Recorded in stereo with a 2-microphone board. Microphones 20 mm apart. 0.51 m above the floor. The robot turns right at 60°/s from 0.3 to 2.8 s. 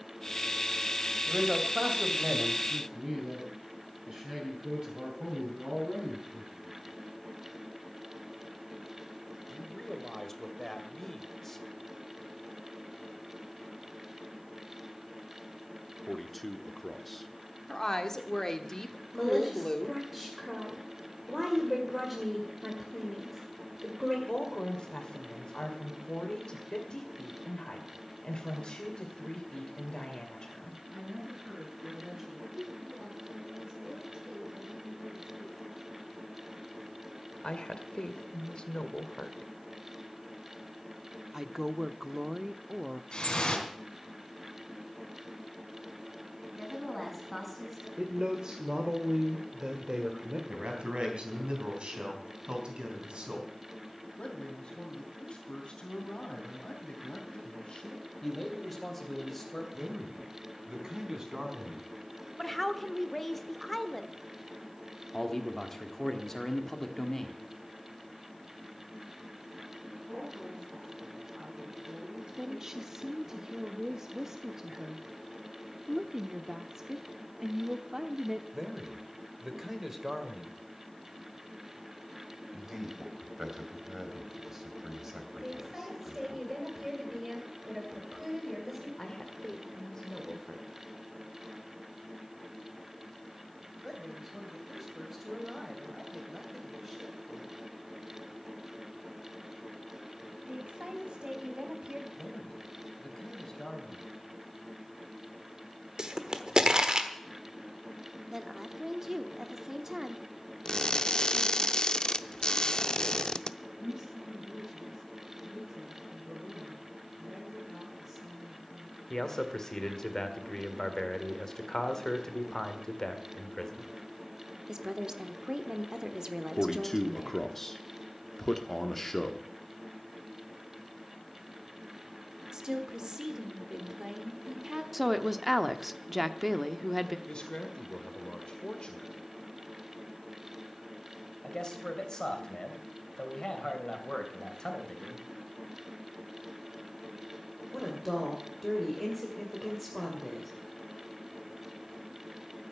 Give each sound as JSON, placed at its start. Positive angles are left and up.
{"t": 1.3, "sound": "a man speaking", "azimuth_deg": -150, "distance_m": 2.5}
{"t": 2.6, "sound": "a man speaking", "side_deg": -45, "distance_m": 4.5}
{"t": 9.5, "sound": "a man speaking", "side_deg": 20, "distance_m": 1.7}
{"t": 16.1, "sound": "a man speaking", "side_deg": 5, "distance_m": 1.0}
{"t": 17.7, "sound": "a woman speaking", "side_deg": 25, "distance_m": 1.4}
{"t": 19.1, "sound": "a woman speaking", "side_deg": -10, "distance_m": 2.5}
{"t": 24.3, "sound": "a woman speaking", "side_deg": 55, "distance_m": 2.5}
{"t": 30.9, "sound": "a woman speaking", "side_deg": -15, "distance_m": 7.0}
{"t": 32.5, "sound": "a woman speaking", "side_deg": -55, "distance_m": 6.5}
{"t": 37.4, "sound": "a woman speaking", "side_deg": 65, "distance_m": 1.5}
{"t": 41.3, "sound": "a woman speaking", "side_deg": -30, "distance_m": 0.7}
{"t": 43.1, "sound": "dripping", "side_deg": 60, "distance_m": 3.5}
{"t": 46.6, "sound": "a woman speaking", "side_deg": 0, "distance_m": 5.0}
{"t": 48.0, "sound": "a man speaking", "side_deg": -55, "distance_m": 1.7}
{"t": 50.5, "sound": "a man speaking", "side_deg": -70, "distance_m": 3.5}
{"t": 54.2, "sound": "a man speaking", "side_deg": 60, "distance_m": 3.0}
{"t": 58.2, "sound": "a man speaking", "side_deg": 5, "distance_m": 3.5}
{"t": 59.7, "sound": "a man speaking", "side_deg": -45, "distance_m": 4.0}
{"t": 62.4, "sound": "a woman speaking", "side_deg": 10, "distance_m": 1.3}
{"t": 65.1, "sound": "a man speaking", "side_deg": 20, "distance_m": 1.4}
{"t": 70.1, "sound": "a woman speaking", "side_deg": -55, "distance_m": 7.0}
{"t": 72.4, "sound": "a woman speaking", "side_deg": -30, "distance_m": 0.8}
{"t": 78.5, "sound": "a man speaking", "side_deg": -25, "distance_m": 2.0}
{"t": 82.5, "sound": "a man speaking", "side_deg": -25, "distance_m": 3.0}
{"t": 85.4, "sound": "a woman speaking", "side_deg": -10, "distance_m": 9.5}
{"t": 89.0, "sound": "a woman speaking", "side_deg": 25, "distance_m": 1.6}
{"t": 93.8, "sound": "a man speaking", "side_deg": -15, "distance_m": 3.0}
{"t": 100.4, "sound": "a woman speaking", "side_deg": -75, "distance_m": 2.5}
{"t": 102.2, "sound": "a man speaking", "side_deg": 30, "distance_m": 3.5}
{"t": 106.0, "sound": "a pop", "side_deg": -50, "distance_m": 1.2}
{"t": 108.3, "sound": "a woman speaking", "side_deg": -30, "distance_m": 1.2}
{"t": 110.7, "sound": "crushing", "side_deg": 45, "distance_m": 0.6}
{"t": 113.8, "sound": "a woman speaking", "side_deg": -30, "distance_m": 7.5}
{"t": 119.1, "sound": "a man speaking", "side_deg": 30, "distance_m": 1.8}
{"t": 124.7, "sound": "a woman speaking", "side_deg": -40, "distance_m": 1.0}
{"t": 126.6, "sound": "a man speaking", "side_deg": 10, "distance_m": 1.0}
{"t": 132.5, "sound": "a woman speaking", "side_deg": -40, "distance_m": 1.6}
{"t": 134.9, "sound": "a woman speaking", "side_deg": -10, "distance_m": 0.8}
{"t": 137.3, "sound": "a man speaking", "side_deg": 60, "distance_m": 1.8}
{"t": 141.4, "sound": "a man speaking", "side_deg": 45, "distance_m": 2.5}
{"t": 147.7, "sound": "a woman speaking", "side_deg": -5, "distance_m": 2.5}